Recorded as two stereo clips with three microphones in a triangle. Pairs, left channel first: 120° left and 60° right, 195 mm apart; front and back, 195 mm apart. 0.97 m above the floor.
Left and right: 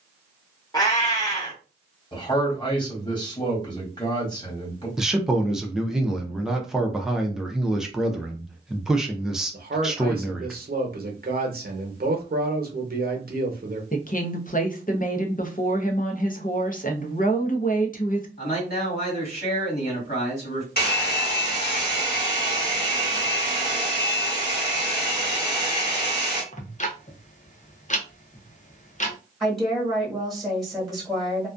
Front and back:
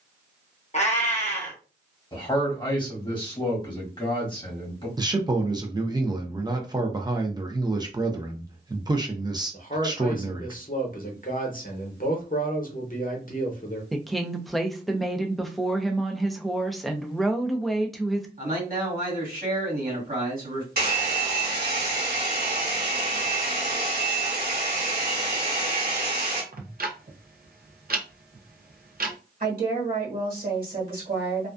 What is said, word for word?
The hard ice of this slope is a godsend, and bo- the shipowners of New England were not far behind their English brethren in pushing this the hard extraordinary. Ice of this slope is a godsend, and both grottos will be ideal for their. The king placed the maiden before him on his horse and rode away to his. I might now either share in the enterprise or. I dare right well say, said the squire, that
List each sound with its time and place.
0.7 s a cat meowing: 50° left, 0.9 m
2.1 s a man speaking: 60° left, 1.3 m
5.0 s a man speaking: 145° right, 0.5 m
9.5 s a man speaking: 35° right, 0.8 m
13.9 s a woman speaking: 90° left, 0.5 m
18.4 s a man speaking: 145° left, 1.6 m
20.8 s a hair dryer: 150° left, 1.5 m
26.5 s ticking: 160° left, 0.6 m
29.4 s a woman speaking: 150° right, 1.3 m